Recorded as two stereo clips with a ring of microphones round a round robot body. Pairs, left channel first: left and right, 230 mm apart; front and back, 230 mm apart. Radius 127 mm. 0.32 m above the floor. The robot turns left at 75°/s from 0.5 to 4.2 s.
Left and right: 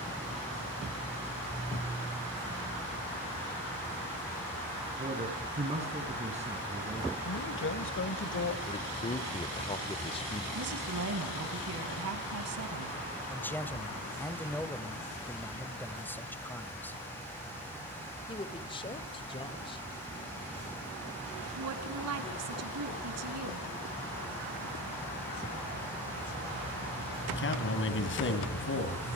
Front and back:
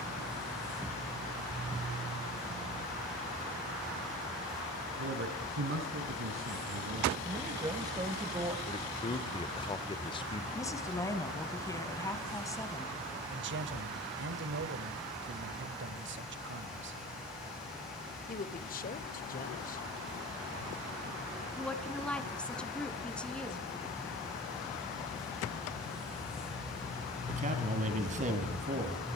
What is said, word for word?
He must take it himself. James going to draw. Would it prove to be at the top of his speed? Missus Delano will be here at half past seven. A gentleman and a nobleman would not have done such crimes. He would be choked, Judge. What can the life of such a brute be to you? Captain, I may be the same as before.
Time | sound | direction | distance
5.0 | a man speaking | 150° right | 3.5 m
7.2 | a man speaking | 110° left | 1.6 m
8.7 | a man speaking | 50° left | 1.0 m
10.6 | a woman speaking | 75° right | 3 m
13.3 | a man speaking | 170° left | 1.6 m
18.3 | a woman speaking | 30° left | 1.3 m
21.6 | a woman speaking | 85° right | 3.5 m
27.3 | a man speaking | 120° left | 3 m